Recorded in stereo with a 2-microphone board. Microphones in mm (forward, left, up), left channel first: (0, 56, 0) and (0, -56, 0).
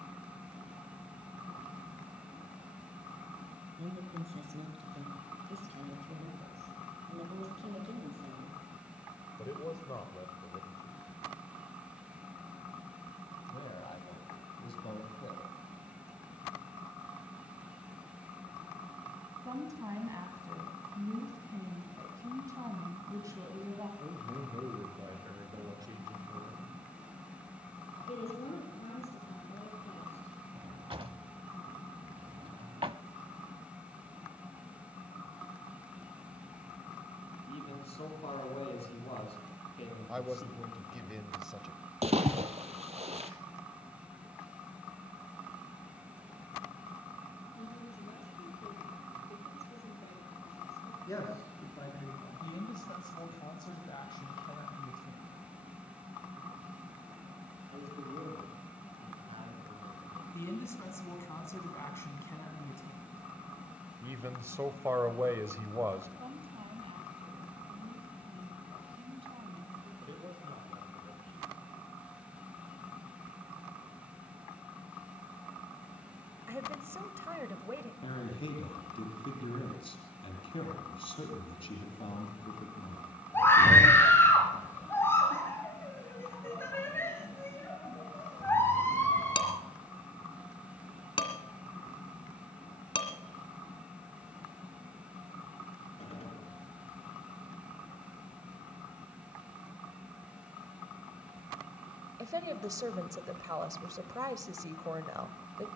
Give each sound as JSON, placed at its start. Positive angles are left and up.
{"t": 3.8, "sound": "a woman speaking", "side_deg": -75, "distance_m": 3.5}
{"t": 9.4, "sound": "a man speaking", "side_deg": 35, "distance_m": 1.5}
{"t": 13.5, "sound": "a man speaking", "side_deg": 60, "distance_m": 2.0}
{"t": 19.4, "sound": "a woman speaking", "side_deg": -30, "distance_m": 3.0}
{"t": 24.0, "sound": "a man speaking", "side_deg": -35, "distance_m": 4.0}
{"t": 28.1, "sound": "a woman speaking", "side_deg": 80, "distance_m": 7.0}
{"t": 30.6, "sound": "a drawer", "side_deg": -55, "distance_m": 0.5}
{"t": 37.5, "sound": "a man speaking", "side_deg": 70, "distance_m": 5.0}
{"t": 40.1, "sound": "a man speaking", "side_deg": -5, "distance_m": 1.2}
{"t": 42.0, "sound": "a splash", "side_deg": -85, "distance_m": 1.5}
{"t": 47.5, "sound": "a woman speaking", "side_deg": 80, "distance_m": 4.5}
{"t": 51.1, "sound": "a man speaking", "side_deg": 30, "distance_m": 5.0}
{"t": 52.4, "sound": "a man speaking", "side_deg": 45, "distance_m": 1.6}
{"t": 57.7, "sound": "a man speaking", "side_deg": -65, "distance_m": 5.5}
{"t": 60.3, "sound": "a man speaking", "side_deg": 25, "distance_m": 2.5}
{"t": 64.0, "sound": "a man speaking", "side_deg": -25, "distance_m": 1.1}
{"t": 66.2, "sound": "a woman speaking", "side_deg": -65, "distance_m": 2.5}
{"t": 70.0, "sound": "a man speaking", "side_deg": -50, "distance_m": 3.5}
{"t": 76.5, "sound": "a woman speaking", "side_deg": -25, "distance_m": 1.3}
{"t": 78.0, "sound": "a man speaking", "side_deg": 55, "distance_m": 4.5}
{"t": 83.3, "sound": "a scream", "side_deg": 20, "distance_m": 6.0}
{"t": 89.3, "sound": "dishes clattering", "side_deg": 50, "distance_m": 2.0}
{"t": 96.0, "sound": "a gunshot", "side_deg": 75, "distance_m": 5.0}
{"t": 102.2, "sound": "a woman speaking", "side_deg": -35, "distance_m": 1.1}